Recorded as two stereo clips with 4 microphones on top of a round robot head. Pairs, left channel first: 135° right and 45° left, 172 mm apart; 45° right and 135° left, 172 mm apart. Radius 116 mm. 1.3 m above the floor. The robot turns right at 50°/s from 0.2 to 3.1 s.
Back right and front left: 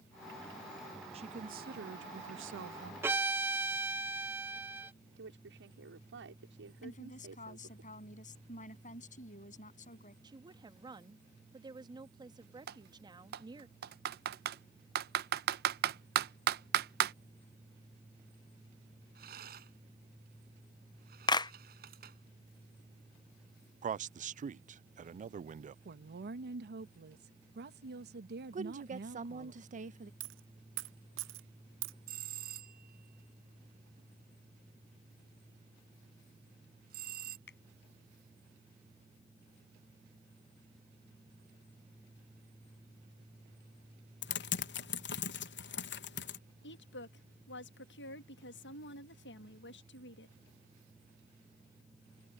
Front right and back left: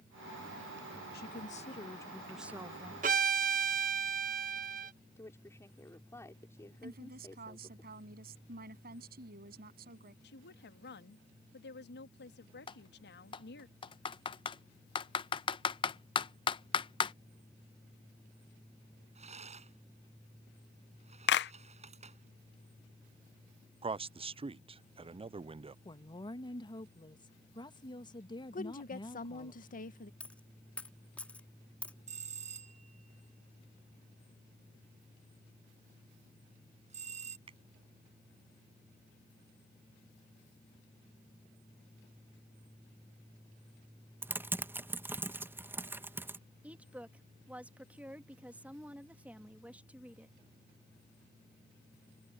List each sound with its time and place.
1.1 s a woman speaking: 15° right; by 2.9 s 75° left
3.0 s a violin: 115° left; by 4.9 s 120° left
5.2 s a woman speaking: 30° left
6.8 s a woman speaking: 175° left
10.2 s a woman speaking: 25° right
12.7 s typing on a keyboard: 15° left
19.1 s a rattle: 80° left
21.3 s a clap: 70° right
23.8 s a man speaking: 80° left
25.9 s a woman speaking: 20° left
28.5 s a woman speaking: 5° right
30.2 s a dropped coin: 40° left
32.1 s a bell: 85° left
37.5 s a finger snap: 165° right
44.2 s typing on a keyboard: 145° right
46.6 s a woman speaking: 140° right